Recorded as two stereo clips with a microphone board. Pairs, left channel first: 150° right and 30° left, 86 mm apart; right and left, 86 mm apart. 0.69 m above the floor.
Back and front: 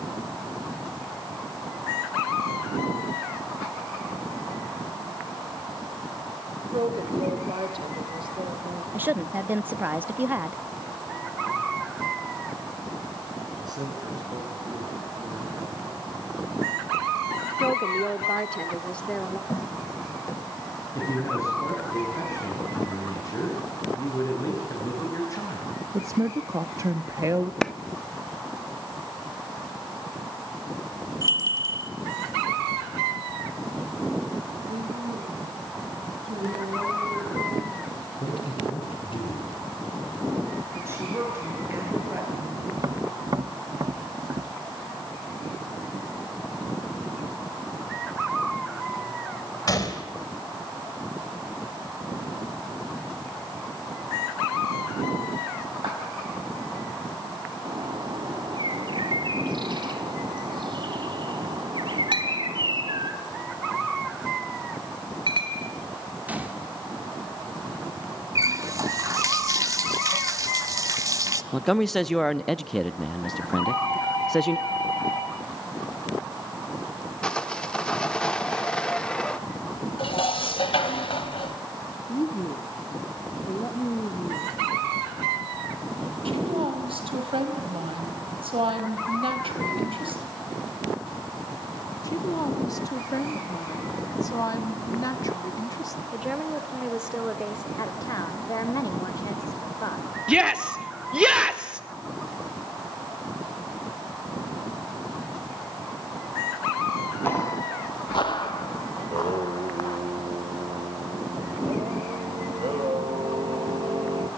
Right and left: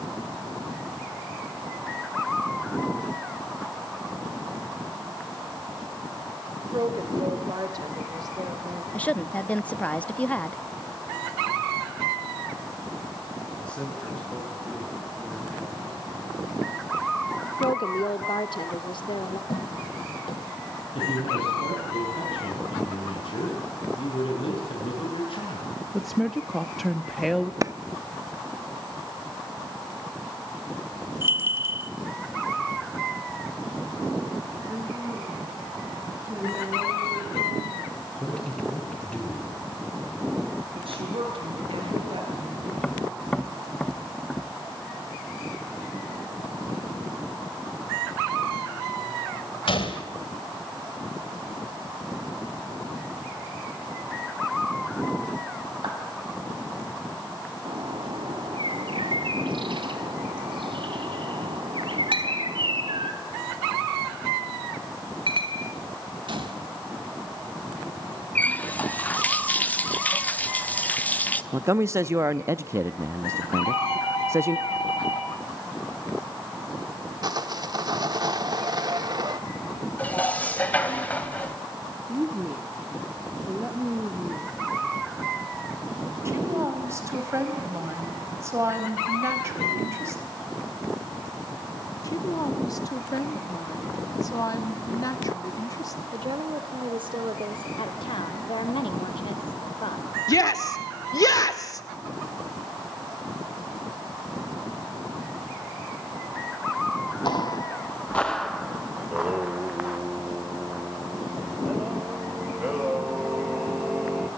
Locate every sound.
6.7 s a woman speaking: 50° left, 2.5 m
8.9 s a woman speaking: 25° right, 0.6 m
13.6 s a man speaking: 15° right, 8 m
17.6 s a woman speaking: 70° right, 1.4 m
19.5 s footsteps: 100° right, 1.3 m
20.9 s a man speaking: 95° right, 8.5 m
25.9 s a woman speaking: straight ahead, 0.8 m
27.6 s a clap: 130° left, 0.7 m
31.2 s a bell: 45° left, 0.8 m
34.6 s a woman speaking: 25° left, 8.5 m
38.2 s a man speaking: 170° right, 7.5 m
40.7 s a woman speaking: 90° left, 9 m
42.8 s tapping: 10° right, 0.9 m
49.7 s a gunshot: 100° right, 3 m
55.8 s a clap: 60° left, 5 m
57.6 s a bird: 65° left, 1.9 m
62.1 s a clink: 65° left, 3.5 m
66.3 s a gunshot: 100° left, 1.7 m
68.3 s a running tap: 20° right, 0.9 m
71.5 s a man speaking: 125° left, 0.6 m
73.6 s a doorbell: 115° right, 9 m
77.2 s sawing: 130° left, 0.8 m
80.0 s dishes clattering: 165° right, 2.5 m
82.1 s a woman speaking: 160° left, 1.8 m
86.2 s a woman speaking: 30° left, 4.5 m
92.0 s a woman speaking: 115° right, 1.6 m
96.1 s a woman speaking: 110° left, 1.7 m
97.8 s a woman speaking: 105° right, 2.5 m
100.3 s a shout: 50° right, 2.0 m
107.2 s footsteps: 90° right, 1.1 m; by 110.0 s 165° left, 3.5 m
109.0 s singing: 15° left, 1.8 m